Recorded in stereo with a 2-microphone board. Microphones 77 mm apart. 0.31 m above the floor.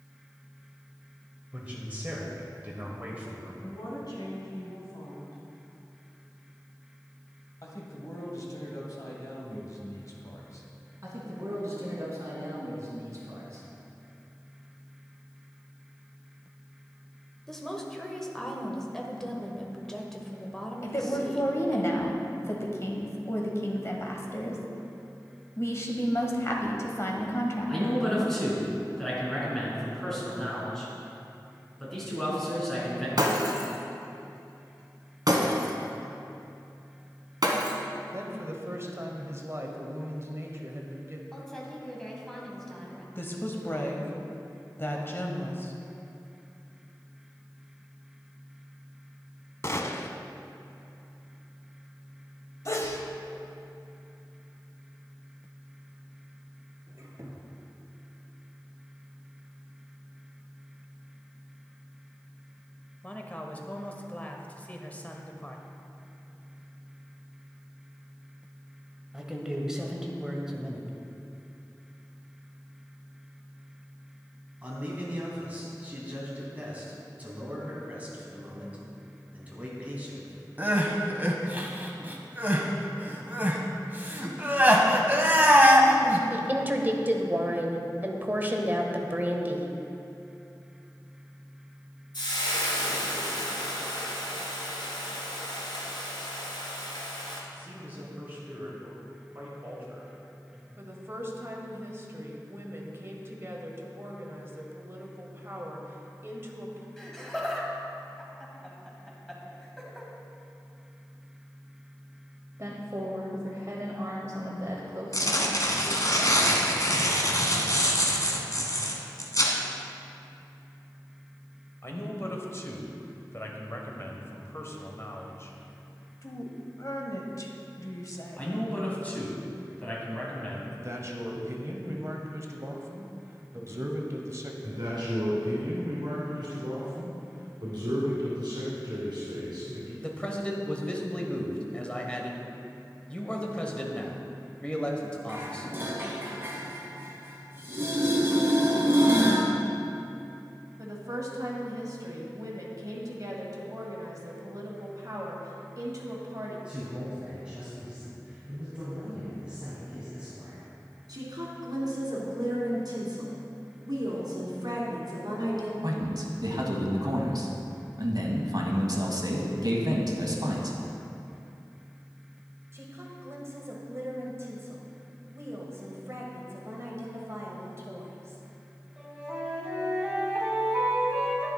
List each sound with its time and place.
1.5 s a man speaking: 20° right (ahead or behind), 1.2 m
3.6 s a woman speaking: 60° left (ahead or behind), 3 m
7.6 s a man speaking: 50° left (ahead or behind), 1.7 m
11.0 s a man speaking: 40° right (ahead or behind), 3 m
17.5 s a woman speaking: 5° left (ahead or behind), 1.1 m
20.8 s a woman speaking: 40° left (ahead or behind), 1.2 m
27.7 s a man speaking: 5° left (ahead or behind), 3.5 m
33.2 s breaking glass: 60° right (ahead or behind), 1.3 m
38.1 s a man speaking: 35° right (ahead or behind), 1.2 m
41.3 s a woman speaking: 5° left (ahead or behind), 2 m
43.1 s a woman speaking: 30° left (ahead or behind), 1.2 m
49.6 s a gunshot: 40° left (ahead or behind), 0.6 m
52.6 s a sneeze: 45° left (ahead or behind), 1.2 m
56.9 s a squeak: 40° right (ahead or behind), 1.7 m
63.0 s a man speaking: 20° left (ahead or behind), 0.9 m
69.1 s a man speaking: 10° right (ahead or behind), 1.3 m
74.6 s a man speaking: 20° right (ahead or behind), 2.5 m
80.6 s crying: 25° right (ahead or behind), 1.1 m
86.3 s a woman speaking: 25° right (ahead or behind), 0.9 m
92.1 s frying: 80° left, 1.7 m
97.5 s a man speaking: 25° right (ahead or behind), 3.5 m
100.8 s a woman speaking: 35° right (ahead or behind), 1.3 m
107.0 s laughter: 5° left (ahead or behind), 2.5 m
112.6 s a woman speaking: 40° right (ahead or behind), 1.1 m
115.1 s tearing paper: 50° left (ahead or behind), 1.3 m
121.8 s a man speaking: 35° left (ahead or behind), 1.2 m
126.2 s a woman speaking: 50° left (ahead or behind), 1.2 m
128.4 s a man speaking: 20° left (ahead or behind), 2 m
130.7 s a man speaking: 40° right (ahead or behind), 1.2 m
134.6 s a man speaking: 65° right (ahead or behind), 2.5 m
140.0 s a man speaking: 15° left (ahead or behind), 1.1 m
145.3 s dishes clattering: 30° right (ahead or behind), 1.9 m
150.8 s a woman speaking: 50° right (ahead or behind), 1.7 m
156.7 s a man speaking: 15° right (ahead or behind), 3 m
161.1 s a woman speaking: 60° right (ahead or behind), 2.5 m
165.8 s a man speaking: 60° right (ahead or behind), 1.6 m
172.7 s a woman speaking: 35° right (ahead or behind), 1.7 m
179.0 s a flute: 20° right (ahead or behind), 2 m